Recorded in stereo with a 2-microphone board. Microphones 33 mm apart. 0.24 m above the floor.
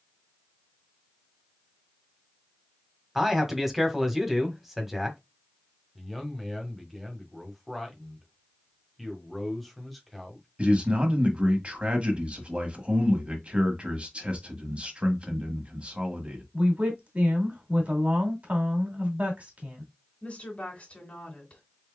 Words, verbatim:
I have to be as careful as you do, said Jack. The young man began to grow frightened. He arose from his couch. It is not in the great tragedies of life only that character is tested and strengthened and consolidated. We whipped them with a long thong of buckskin. Mister Baxter nodded.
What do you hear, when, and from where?
3.1 s a man speaking: 5° right (ahead or behind), 1.3 m
6.0 s a man speaking: centre (ahead or behind), 1.2 m
10.6 s a man speaking: 35° right (ahead or behind), 1.3 m
16.5 s a woman speaking: 45° right (ahead or behind), 2.0 m
20.2 s a woman speaking: 40° left (ahead or behind), 1.7 m